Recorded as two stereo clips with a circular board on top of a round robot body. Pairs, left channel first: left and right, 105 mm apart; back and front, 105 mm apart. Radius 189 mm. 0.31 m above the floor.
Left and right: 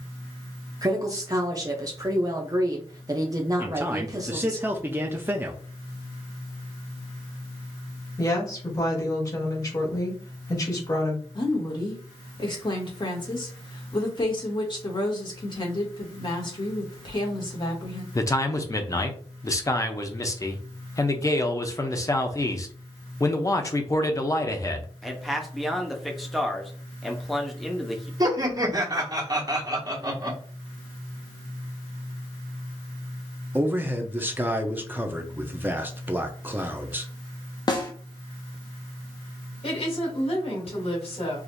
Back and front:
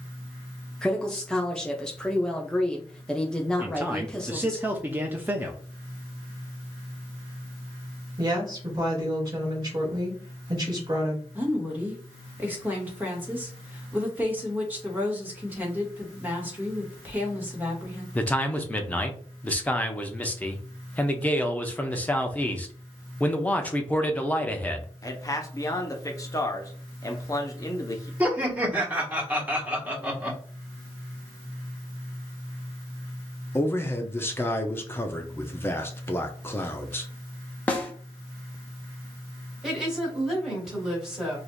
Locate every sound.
0.8 s a woman speaking: 100° right, 1.1 m
3.6 s a man speaking: 50° right, 0.9 m
8.2 s a woman speaking: 40° left, 2.5 m
11.3 s a woman speaking: 70° left, 2 m
18.1 s a man speaking: 115° left, 1.0 m
25.0 s a man speaking: straight behind, 1.2 m
28.2 s laughter: 65° right, 1.7 m
33.5 s a man speaking: 140° right, 1.1 m
37.7 s a snare drum: 110° left, 1.4 m
39.6 s a woman speaking: 85° left, 3 m